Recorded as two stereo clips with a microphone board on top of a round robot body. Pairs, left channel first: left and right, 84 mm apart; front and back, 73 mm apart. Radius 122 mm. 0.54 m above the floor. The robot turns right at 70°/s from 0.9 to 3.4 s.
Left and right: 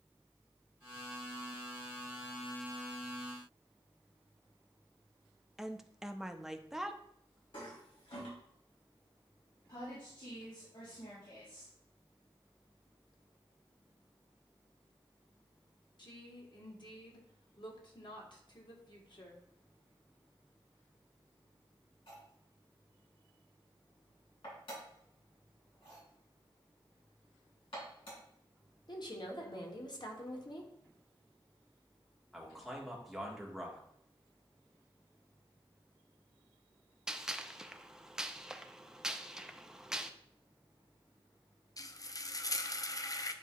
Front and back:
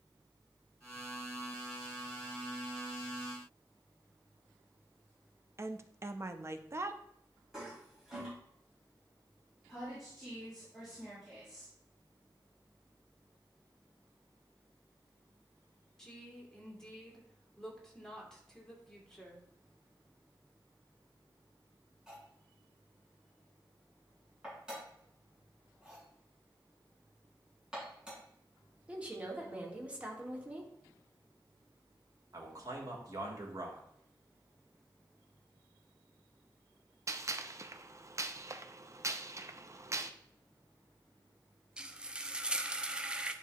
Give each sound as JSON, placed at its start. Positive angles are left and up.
{"t": 5.6, "sound": "a woman speaking", "azimuth_deg": -170, "distance_m": 0.7}
{"t": 7.5, "sound": "a toilet flushing", "azimuth_deg": 95, "distance_m": 3.5}
{"t": 9.7, "sound": "a woman speaking", "azimuth_deg": 95, "distance_m": 3.5}
{"t": 16.0, "sound": "a woman speaking", "azimuth_deg": 80, "distance_m": 2.0}
{"t": 22.1, "sound": "cutlery clinking", "azimuth_deg": 100, "distance_m": 3.5}
{"t": 28.9, "sound": "a woman speaking", "azimuth_deg": 110, "distance_m": 1.6}
{"t": 32.3, "sound": "a man speaking", "azimuth_deg": -175, "distance_m": 2.0}
{"t": 37.1, "sound": "a gunshot", "azimuth_deg": -170, "distance_m": 0.6}
{"t": 41.8, "sound": "frying", "azimuth_deg": 110, "distance_m": 0.7}